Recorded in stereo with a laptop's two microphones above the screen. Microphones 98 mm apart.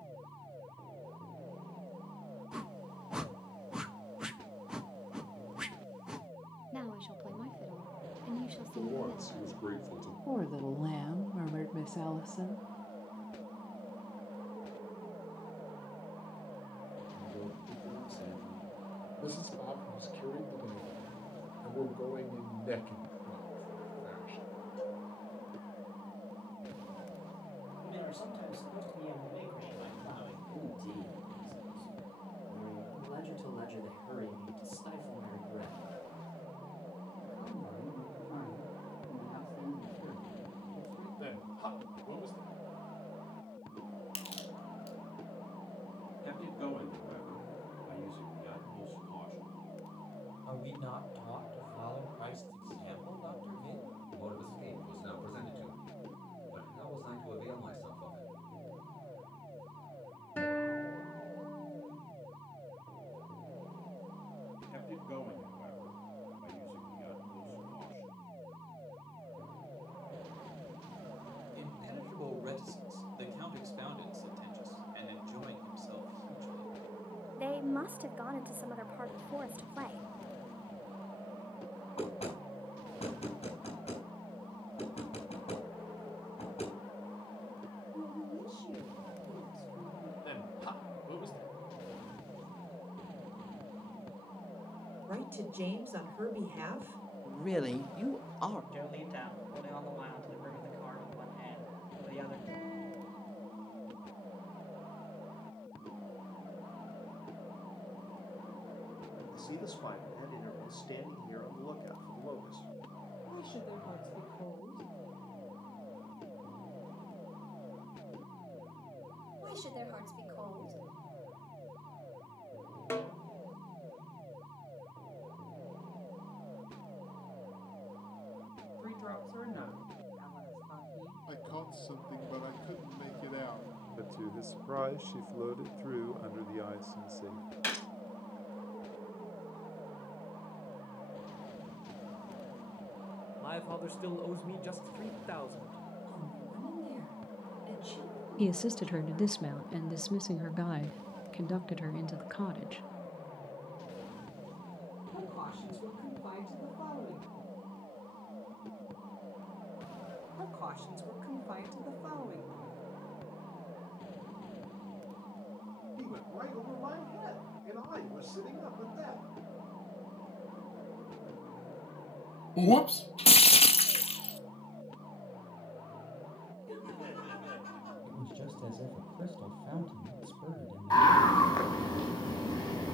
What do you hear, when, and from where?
2.5 s a whoosh: 5° right (ahead or behind), 1.1 m
6.7 s a woman speaking: 10° right (ahead or behind), 1.2 m
8.8 s a man speaking: 30° left (ahead or behind), 3 m
10.3 s a woman speaking: 10° left (ahead or behind), 0.6 m
17.1 s a man speaking: 65° left (ahead or behind), 2.5 m
19.2 s a man speaking: 15° left (ahead or behind), 3.5 m
24.8 s a cowbell: 65° left (ahead or behind), 7 m
27.8 s a man speaking: 70° left (ahead or behind), 5 m
30.5 s a man speaking: 50° left (ahead or behind), 6.5 m
32.9 s a man speaking: 70° left (ahead or behind), 4.5 m
37.2 s a man speaking: 85° left, 2 m
41.2 s a man speaking: 40° left (ahead or behind), 5 m
44.1 s crushing: 75° left (ahead or behind), 1.8 m
46.2 s a man speaking: 65° left (ahead or behind), 7 m
50.5 s a man speaking: 65° left (ahead or behind), 5 m
54.1 s a man speaking: 60° left (ahead or behind), 7 m
60.4 s a guitar: 20° left (ahead or behind), 1.5 m
64.7 s a man speaking: 25° left (ahead or behind), 2.5 m
71.5 s a man speaking: 35° right (ahead or behind), 3 m
77.4 s a woman speaking: 15° right (ahead or behind), 0.5 m
82.0 s knocking: 85° left, 6 m
87.9 s a woman speaking: 40° left (ahead or behind), 4 m
90.2 s a man speaking: 50° left (ahead or behind), 1.9 m
95.1 s a woman speaking: 20° right (ahead or behind), 3.5 m
97.2 s a woman speaking: 5° left (ahead or behind), 0.9 m
98.7 s a man speaking: 10° left (ahead or behind), 4 m
102.5 s a guitar: 40° left (ahead or behind), 5.5 m
109.3 s a man speaking: 40° left (ahead or behind), 0.8 m
113.3 s a woman speaking: 50° left (ahead or behind), 1.0 m
119.4 s a woman speaking: 35° right (ahead or behind), 3 m
122.9 s a snare drum: 25° left (ahead or behind), 2.0 m
128.8 s a woman speaking: 35° left (ahead or behind), 4.5 m
131.3 s a man speaking: 50° left (ahead or behind), 0.8 m
134.0 s a man speaking: 25° right (ahead or behind), 0.5 m
137.6 s a gunshot: 20° left (ahead or behind), 1.5 m
143.4 s a man speaking: 20° left (ahead or behind), 0.9 m
146.1 s a woman speaking: 75° left (ahead or behind), 7.5 m
148.4 s a woman speaking: 5° left (ahead or behind), 0.7 m
155.1 s a woman speaking: 75° left (ahead or behind), 3.5 m
160.4 s a woman speaking: 25° right (ahead or behind), 1.8 m
166.0 s a man speaking: 20° right (ahead or behind), 2.5 m
172.6 s breaking glass: 75° left (ahead or behind), 0.6 m
176.7 s laughter: 75° left (ahead or behind), 8.5 m
178.1 s a man speaking: 50° right (ahead or behind), 3.5 m
180.9 s a scream: 45° left (ahead or behind), 5 m